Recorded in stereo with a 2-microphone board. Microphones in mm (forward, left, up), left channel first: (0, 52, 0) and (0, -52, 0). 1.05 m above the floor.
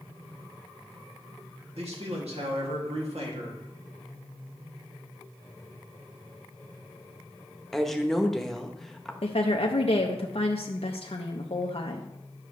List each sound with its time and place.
1.7 s a man speaking: 75° right (ahead or behind), 2 m
7.7 s a woman speaking: centre (ahead or behind), 0.9 m
9.2 s a woman speaking: 70° left (ahead or behind), 0.6 m